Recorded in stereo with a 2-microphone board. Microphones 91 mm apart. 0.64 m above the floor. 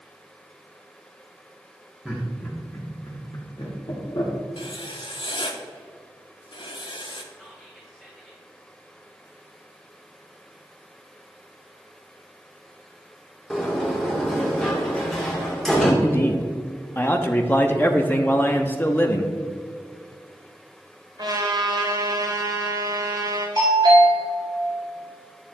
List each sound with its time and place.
2.0 s laughter: centre (ahead or behind), 1.5 m; by 4.3 s 60° left (ahead or behind), 2 m
4.6 s writing: 60° left (ahead or behind), 0.8 m
7.3 s whispering: 5° left (ahead or behind), 1.4 m
13.5 s a sliding door: 5° left (ahead or behind), 1.5 m
16.0 s a man speaking: 20° left (ahead or behind), 0.6 m
21.2 s a trumpet: 45° right (ahead or behind), 1.2 m
23.6 s a doorbell: 45° right (ahead or behind), 3 m